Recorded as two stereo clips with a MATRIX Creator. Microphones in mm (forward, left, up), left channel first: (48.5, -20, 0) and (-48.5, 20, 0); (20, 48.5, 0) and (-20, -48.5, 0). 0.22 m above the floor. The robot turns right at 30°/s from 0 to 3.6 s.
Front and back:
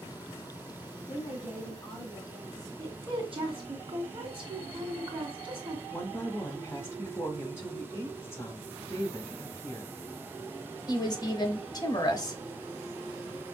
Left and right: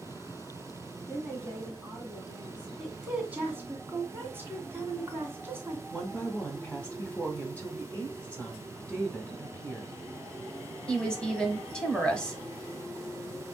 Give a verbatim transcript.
Then they gave an audio and they did just go one straight down the grass, just like one by one passed before him till the eighth son, David, appeared. He was even timorous.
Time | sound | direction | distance
1.1 | a woman speaking | 50° right | 1.6 m
2.8 | a woman speaking | 160° left | 2.0 m
5.9 | a woman speaking | 5° left | 1.1 m
10.9 | a woman speaking | 10° right | 1.1 m